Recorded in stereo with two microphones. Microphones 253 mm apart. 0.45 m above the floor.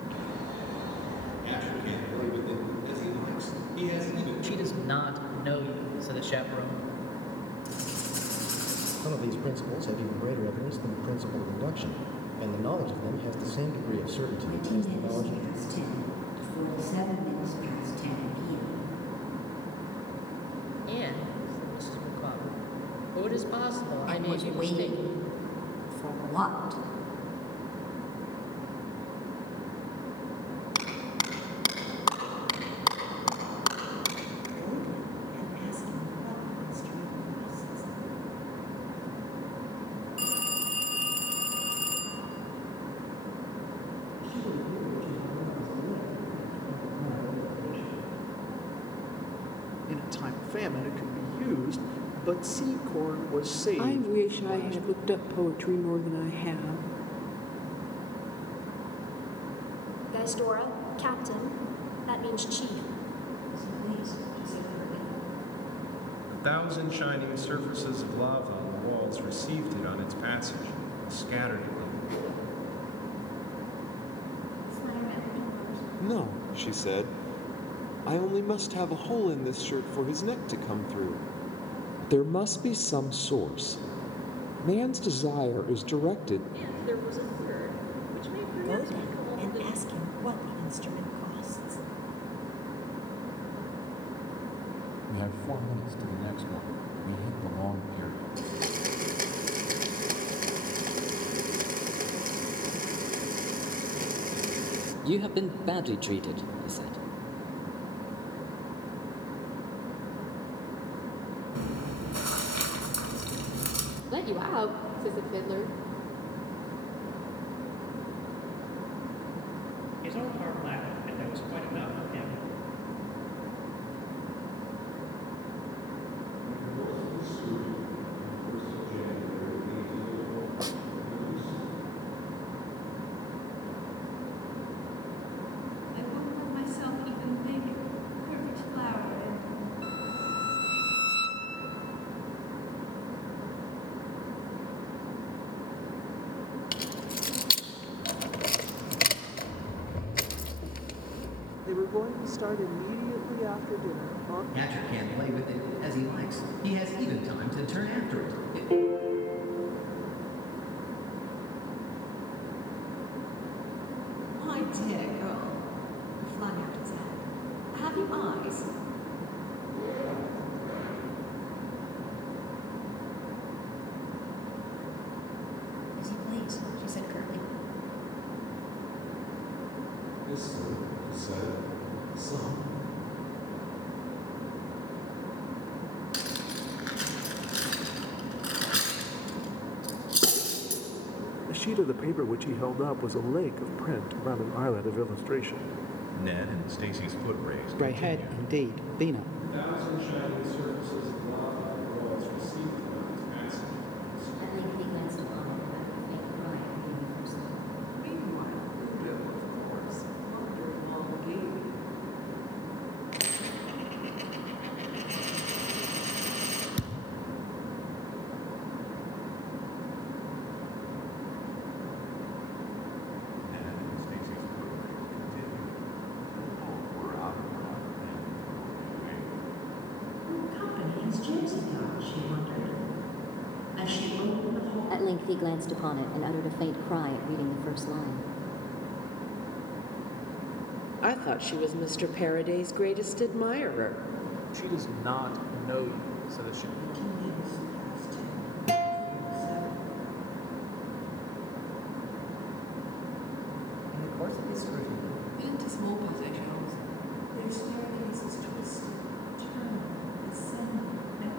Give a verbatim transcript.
Asher can't play with it as he likes. He hasn't even... She does not know you, said the chaperone. Some of these principles have even greater evidence than the principle of induction, and the knowledge of them has the same degree of certainty as the knowledge of... past ten to forty-seven minutes past ten p.m. And, Missus McCall, oh, it is possible I may be mistaken. For what? Famine, it could be used, but seed corn was saved. I wish I had looked up poetry more than I have. Geistora, captain. That means chief. So please, just forget. A thousand shining surfaces of lava on the walls received it on its passage, scattered it. No, she said. I only must have a hole in this shirt for his neck to come through. There must be some source. Man's desire is directed. And there was a third, which may perhaps be called and the... ask him what the instrument costs. We have four minutes to the next one. We hit the long period. You have been badly treated, he said. Let you out, says the fiddler. His own heart laughed, and that was quite enough for him. I won't let myself even make perfect flower. They were going to start immediately after dinner. Huh? Hatcher can't play with it as he likes. He has even time to turn after it. it My dear girl, he flung out his head. Have you eyes? As you please, she said curtly. Yes, sir. Said some. The sheet of the paper which he held up was a lake of print around an islet of illustration. Ned and Stacy's foot raised. They had indeed been up. Thousand shining surfaces of lava and walls received from its passage. At length he glanced upon it about the faint cry of the first time. Meanwhile, Udo, of course, wandered along the gate. At length he glanced upon it and uttered a faint cry at reading the first line. I thought she was Mister Paraday's greatest admirer. She does not know you, said the ship. In the course of his scrutiny, into small positions, their staircases twisted, turned, ascended, and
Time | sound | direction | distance
0.1 | a bird | 60° right (ahead or behind) | 6.5 m
1.4 | a man speaking | 25° right (ahead or behind) | 7 m
4.4 | a man speaking | 45° left (ahead or behind) | 2.5 m
7.7 | writing | 50° left (ahead or behind) | 5 m
9.0 | a man speaking | 20° right (ahead or behind) | 2.0 m
14.5 | a woman speaking | 40° left (ahead or behind) | 5.5 m
20.9 | a woman speaking | 40° left (ahead or behind) | 2.5 m
24.1 | a woman speaking | centre (ahead or behind) | 4 m
30.8 | a clap | 15° left (ahead or behind) | 3 m
34.6 | a woman speaking | 40° right (ahead or behind) | 7.5 m
40.2 | a phone ringing | 30° left (ahead or behind) | 1.9 m
44.2 | a man speaking | 25° right (ahead or behind) | 4 m
49.9 | a man speaking | centre (ahead or behind) | 1.2 m
53.8 | a woman speaking | 10° left (ahead or behind) | 0.9 m
60.1 | a woman speaking | 55° left (ahead or behind) | 1.8 m
63.5 | a woman speaking | 75° right (ahead or behind) | 9.5 m
66.3 | a man speaking | 55° right (ahead or behind) | 2 m
72.1 | a whoosh | 45° left (ahead or behind) | 4 m
74.6 | a woman speaking | 65° left (ahead or behind) | 3.5 m
76.0 | a man speaking | 25° left (ahead or behind) | 0.8 m
82.0 | a woman speaking | 20° left (ahead or behind) | 0.7 m
86.5 | a woman speaking | 45° right (ahead or behind) | 1.7 m
88.7 | a woman speaking | 25° right (ahead or behind) | 1.4 m
95.1 | a man speaking | 15° left (ahead or behind) | 2 m
98.4 | a blender | 30° right (ahead or behind) | 0.9 m
105.0 | a man speaking | 20° right (ahead or behind) | 0.9 m
111.5 | chewing | 70° right (ahead or behind) | 1.0 m
114.1 | a woman speaking | 20° right (ahead or behind) | 1.1 m
120.0 | a man speaking | 20° right (ahead or behind) | 5.5 m
126.4 | a man speaking | 25° right (ahead or behind) | 8.5 m
130.6 | a snare drum | 15° right (ahead or behind) | 0.9 m
135.9 | a woman speaking | 70° right (ahead or behind) | 4 m
139.8 | a violin | 20° left (ahead or behind) | 3 m
146.7 | keys jangling | 35° left (ahead or behind) | 0.9 m
151.7 | a woman speaking | 15° right (ahead or behind) | 0.7 m
154.5 | a man speaking | 50° right (ahead or behind) | 2.5 m
158.7 | a piano | 20° right (ahead or behind) | 4.5 m
164.3 | a woman speaking | 20° right (ahead or behind) | 5 m
169.7 | a zipper | 15° right (ahead or behind) | 3.5 m
176.0 | a woman speaking | 30° left (ahead or behind) | 3 m
180.3 | a man speaking | 40° right (ahead or behind) | 6 m
186.1 | cutlery clinking | 60° right (ahead or behind) | 3 m
191.5 | a man speaking | 10° left (ahead or behind) | 0.8 m
196.1 | a man speaking | 55° right (ahead or behind) | 2.0 m
197.8 | a man speaking | 30° right (ahead or behind) | 0.8 m
199.4 | a man speaking | 55° right (ahead or behind) | 8.5 m
204.4 | a woman speaking | 65° right (ahead or behind) | 8 m
207.9 | a woman speaking | 60° right (ahead or behind) | 4 m
213.1 | a dropped coin | 25° right (ahead or behind) | 2.5 m
216.8 | a thud | 45° right (ahead or behind) | 1.4 m
223.4 | a man speaking | 10° left (ahead or behind) | 4 m
230.3 | a woman speaking | 60° right (ahead or behind) | 7 m
234.9 | a woman speaking | 15° left (ahead or behind) | 1.1 m
241.0 | a woman speaking | 30° left (ahead or behind) | 1.1 m
244.5 | a man speaking | 10° right (ahead or behind) | 1.4 m
246.8 | a woman speaking | 50° right (ahead or behind) | 6.5 m
248.7 | a guitar | 25° right (ahead or behind) | 1.5 m
253.9 | a man speaking | 10° right (ahead or behind) | 2.5 m
255.4 | a woman speaking | 75° right (ahead or behind) | 3.5 m
257.4 | a woman speaking | 10° left (ahead or behind) | 7 m